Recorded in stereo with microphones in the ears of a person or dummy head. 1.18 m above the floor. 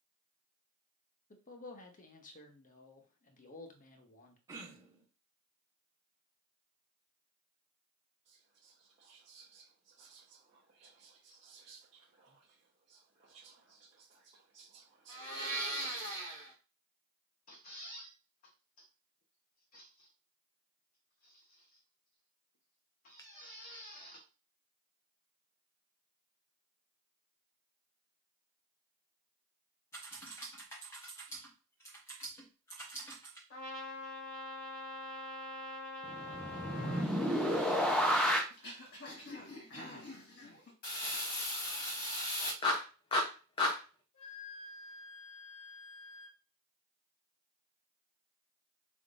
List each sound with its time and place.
1.3 s a man speaking: 45° left (ahead or behind), 0.8 m
4.5 s throat clearing: 25° right (ahead or behind), 1.0 m
8.2 s whispering: 45° right (ahead or behind), 0.8 m
15.1 s a blender: 30° left (ahead or behind), 2.0 m
17.5 s a squeak: 40° left (ahead or behind), 1.0 m
23.2 s a finger snap: 10° left (ahead or behind), 0.6 m
29.9 s typing on a keyboard: 10° left (ahead or behind), 0.7 m
33.5 s a trumpet: 30° left (ahead or behind), 1.2 m
36.0 s a whoosh: 5° right (ahead or behind), 0.7 m
38.5 s throat clearing: 60° left (ahead or behind), 2.5 m
40.8 s crumpling: 45° left (ahead or behind), 2.5 m
42.6 s a clap: 25° left (ahead or behind), 0.8 m
44.1 s a flute: 80° left, 1.7 m